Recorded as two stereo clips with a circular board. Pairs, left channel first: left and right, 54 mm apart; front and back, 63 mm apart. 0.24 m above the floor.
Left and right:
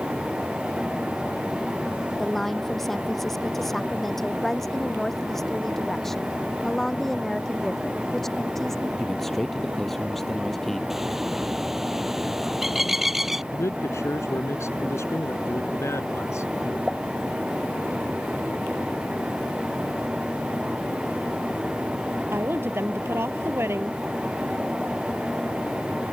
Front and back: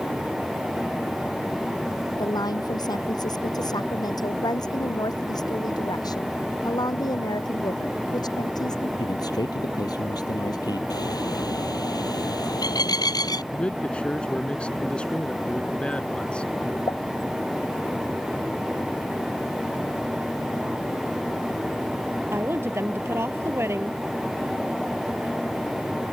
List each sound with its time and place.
2.2 s a woman speaking: 5° left; by 8.9 s 10° left
9.0 s a man speaking: 10° left
10.9 s a bird: straight ahead
13.5 s a man speaking: 75° left
16.9 s a pop: 10° left
22.3 s a woman speaking: 130° right